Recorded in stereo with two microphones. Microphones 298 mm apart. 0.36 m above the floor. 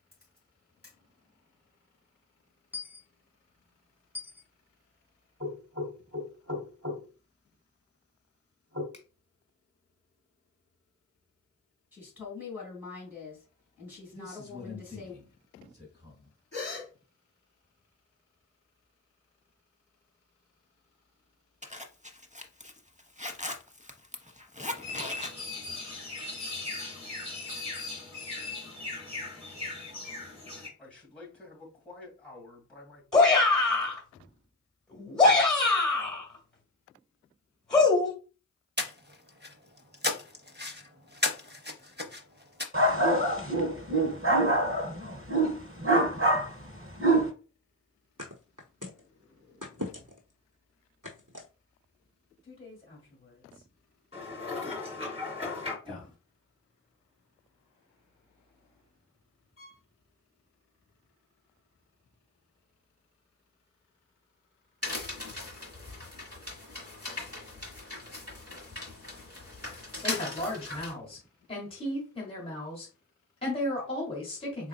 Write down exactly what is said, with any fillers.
She's told me what her mind is, and she's not this a woman to say. To come. I should like to have a quiet hour by my. Hoo-yah! Hoo-yah! Who? Two days afterwards. Yeah. They have large mouths and teeth in their mouths, and they are always sticking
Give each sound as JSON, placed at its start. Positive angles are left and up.
{"t": 0.1, "sound": "a camera shutter", "side_deg": -30, "distance_m": 2.0}
{"t": 2.7, "sound": "a dropped coin", "side_deg": -5, "distance_m": 1.1}
{"t": 5.4, "sound": "knocking", "side_deg": -50, "distance_m": 1.5}
{"t": 8.9, "sound": "a finger snap", "side_deg": 20, "distance_m": 1.1}
{"t": 11.9, "sound": "a woman speaking", "side_deg": -5, "distance_m": 2.5}
{"t": 14.1, "sound": "a man speaking", "side_deg": -20, "distance_m": 1.5}
{"t": 16.5, "sound": "a gasp", "side_deg": -20, "distance_m": 3.0}
{"t": 21.6, "sound": "a zipper", "side_deg": -25, "distance_m": 0.5}
{"t": 24.8, "sound": "a bird", "side_deg": -20, "distance_m": 2.0}
{"t": 30.8, "sound": "a man speaking", "side_deg": 5, "distance_m": 2.0}
{"t": 33.1, "sound": "a shout", "side_deg": 0, "distance_m": 2.0}
{"t": 38.8, "sound": "breathing", "side_deg": -35, "distance_m": 0.6}
{"t": 42.7, "sound": "a dog barking", "side_deg": -40, "distance_m": 0.6}
{"t": 48.2, "sound": "a thud", "side_deg": -75, "distance_m": 1.1}
{"t": 52.4, "sound": "a woman speaking", "side_deg": 15, "distance_m": 1.5}
{"t": 54.1, "sound": "dishes clattering", "side_deg": -20, "distance_m": 3.0}
{"t": 55.9, "sound": "a man speaking", "side_deg": -20, "distance_m": 2.5}
{"t": 59.6, "sound": "a violin", "side_deg": -20, "distance_m": 0.8}
{"t": 64.8, "sound": "a crack", "side_deg": -50, "distance_m": 1.4}
{"t": 70.0, "sound": "a woman speaking", "side_deg": 15, "distance_m": 1.5}